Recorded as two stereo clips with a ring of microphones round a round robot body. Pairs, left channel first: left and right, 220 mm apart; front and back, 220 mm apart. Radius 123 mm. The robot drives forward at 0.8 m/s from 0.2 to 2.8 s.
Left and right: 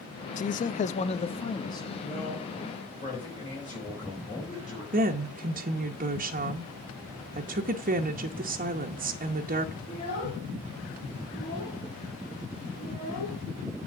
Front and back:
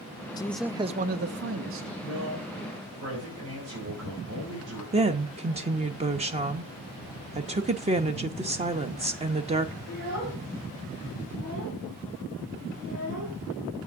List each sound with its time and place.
0.4 s a man speaking: 60° left, 0.6 m; by 1.9 s 165° left, 1.2 m
2.0 s a man speaking: 145° left, 4 m; by 4.8 s 150° left, 4.5 m
4.9 s a woman speaking: 130° right, 0.7 m
9.9 s a child speaking: 165° left, 6 m